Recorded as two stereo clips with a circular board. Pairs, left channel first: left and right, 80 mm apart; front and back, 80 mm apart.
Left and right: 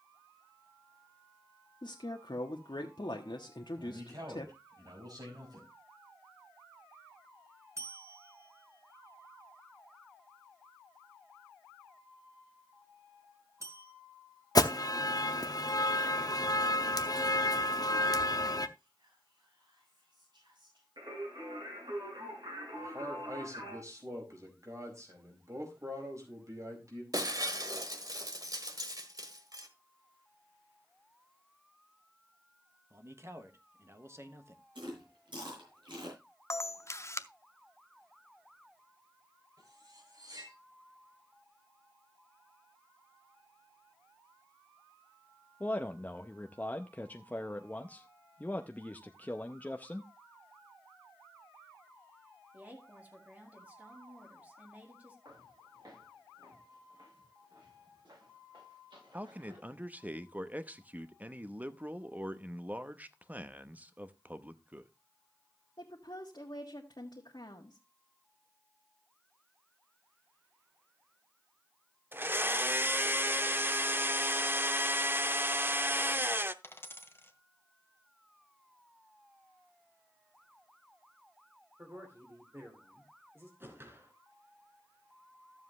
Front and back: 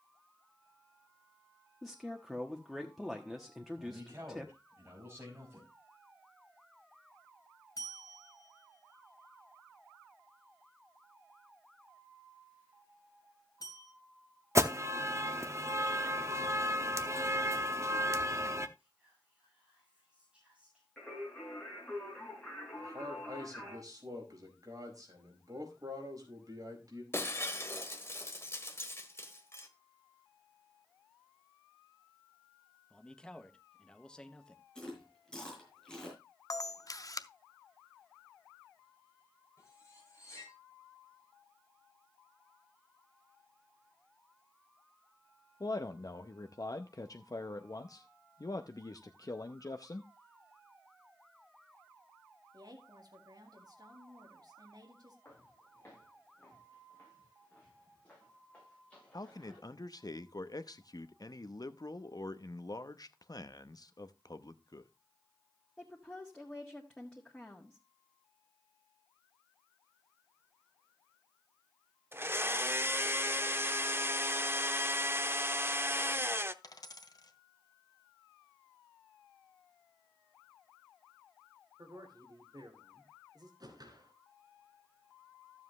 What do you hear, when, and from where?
1.8 s a man speaking: 90° left, 1.1 m
3.8 s a man speaking: 120° right, 4.5 m
7.8 s a bell: 40° right, 2.5 m
14.6 s an alarm: 125° left, 0.7 m
18.8 s whispering: 105° right, 7 m
21.0 s singing: 80° right, 6 m
22.8 s a man speaking: 140° right, 4.5 m
27.1 s breaking glass: 55° right, 1.3 m
32.9 s a man speaking: 70° right, 1.1 m
34.8 s chewing: 80° right, 6 m
36.5 s a camera shutter: 40° left, 0.6 m
39.6 s cutlery clinking: 55° right, 10 m
45.6 s a man speaking: 25° left, 0.5 m
52.5 s a woman speaking: 160° right, 2 m
55.2 s footsteps: 65° right, 10 m; by 59.6 s 75° right, 7.5 m
59.1 s a man speaking: 25° right, 0.8 m
65.8 s a woman speaking: 75° left, 1.7 m
72.1 s a blender: 135° right, 0.5 m
76.6 s a dropped coin: 30° left, 1.4 m
81.8 s a man speaking: 150° right, 2.5 m
83.6 s a whoosh: 150° right, 2 m